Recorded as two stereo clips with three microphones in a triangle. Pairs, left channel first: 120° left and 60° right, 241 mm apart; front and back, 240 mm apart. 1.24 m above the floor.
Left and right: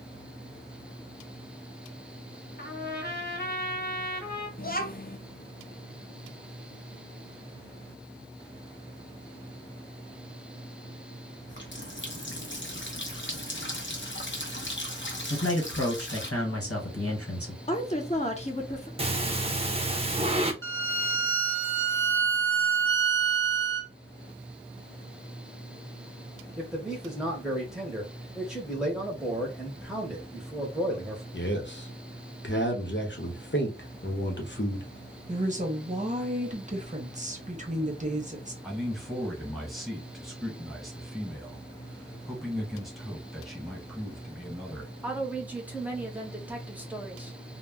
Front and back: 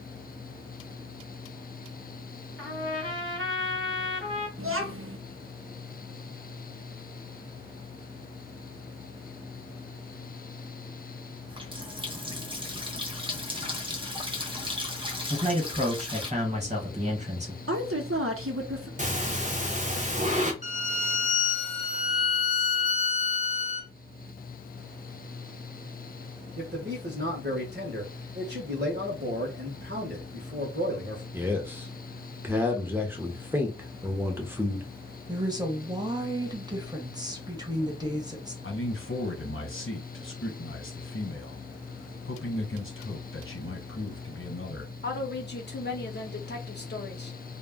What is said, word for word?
Yes. As night approached, I found myself at the entrance of... Arthur thought he would prefer... If the beef is not very tender, it should be laid on a board and pounded before broiling. Or yes, calves actually faint for want of food. There is a wide difference between the daisies. I leaned forward in my seat to scrutinize the female, hoping against hope that she might prove to be another. Otto reads you too many of them detective stories.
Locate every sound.
2.6 s a trumpet: 160° left, 0.8 m
4.6 s a child speaking: 170° left, 0.6 m
11.5 s a running tap: 115° left, 0.6 m
15.3 s a man speaking: 120° left, 1.3 m
17.7 s a woman speaking: straight behind, 0.8 m
19.0 s breathing: 125° right, 0.6 m
20.6 s a violin: 50° right, 0.7 m
26.6 s a man speaking: 145° right, 0.9 m
31.3 s a man speaking: 100° left, 0.8 m
35.3 s a woman speaking: 110° right, 0.8 m
38.6 s a man speaking: 30° left, 1.1 m
45.0 s a woman speaking: 20° left, 0.8 m